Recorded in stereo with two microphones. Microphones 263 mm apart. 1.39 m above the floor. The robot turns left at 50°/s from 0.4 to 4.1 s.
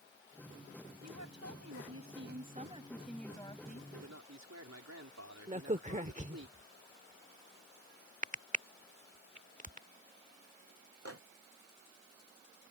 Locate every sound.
1.0 s a woman speaking: 75° right; by 3.8 s 145° left
3.9 s a man speaking: 85° right; by 6.5 s 80° right
5.5 s a crack: 30° right (ahead or behind)
11.1 s a microwave: 60° right (ahead or behind)